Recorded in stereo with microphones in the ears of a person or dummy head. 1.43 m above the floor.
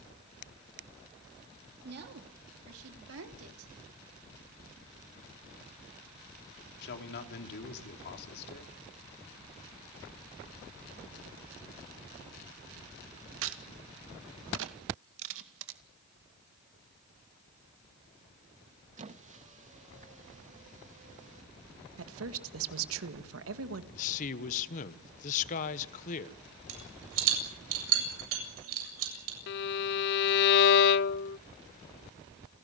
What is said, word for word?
No, Rashid burned it. Shall we not then do as the apostles did? At first, this was true, for everyone... The sea was smooth, the skies clear.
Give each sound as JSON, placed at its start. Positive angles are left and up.
{"t": 1.8, "sound": "a woman speaking", "side_deg": -55, "distance_m": 2.5}
{"t": 6.8, "sound": "a man speaking", "side_deg": 60, "distance_m": 3.0}
{"t": 13.4, "sound": "a crack", "side_deg": -75, "distance_m": 2.0}
{"t": 19.0, "sound": "a squeak", "side_deg": -35, "distance_m": 1.2}
{"t": 22.0, "sound": "a woman speaking", "side_deg": -85, "distance_m": 1.7}
{"t": 23.9, "sound": "a man speaking", "side_deg": 45, "distance_m": 1.2}
{"t": 26.7, "sound": "a rattle", "side_deg": -85, "distance_m": 7.5}
{"t": 29.5, "sound": "a violin", "side_deg": 60, "distance_m": 0.6}